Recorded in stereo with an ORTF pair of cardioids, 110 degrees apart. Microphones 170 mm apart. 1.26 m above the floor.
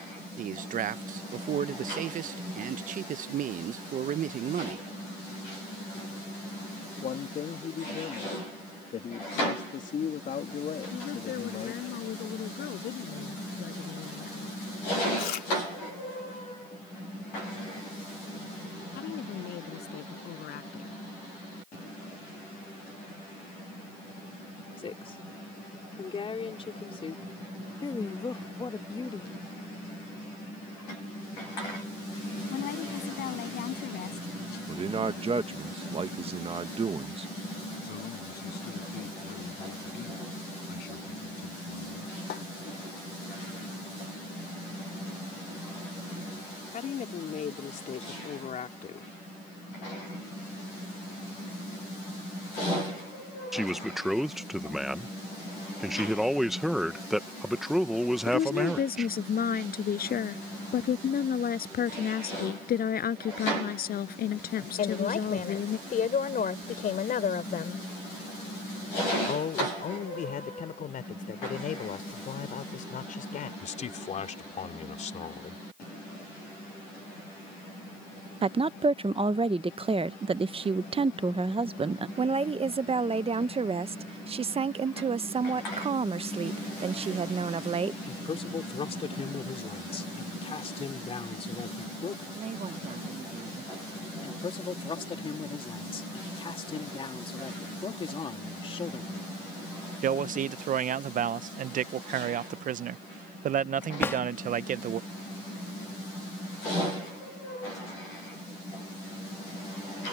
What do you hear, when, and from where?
0.4 s a man speaking: 50° right
7.0 s a man speaking: 50° left
10.9 s a woman speaking: 70° left
15.2 s chewing: 60° left
18.9 s a woman speaking: 70° left
24.8 s a woman speaking: 30° left
27.8 s a woman speaking: 25° left
32.5 s a woman speaking: 70° left
34.7 s a man speaking: 35° right
37.8 s a man speaking: 70° left
42.3 s a snare drum: 65° left
46.7 s a woman speaking: 50° left
53.5 s a man speaking: straight ahead
58.3 s a woman speaking: 60° left
64.8 s a woman speaking: 55° left
69.3 s a man speaking: 55° left
73.6 s a man speaking: 45° left
78.4 s a woman speaking: 35° right
82.2 s a woman speaking: 35° right
88.1 s a man speaking: 35° left
92.3 s a woman speaking: 45° right
94.2 s a man speaking: 30° left
100.0 s a man speaking: 50° right
104.0 s a drawer: 15° left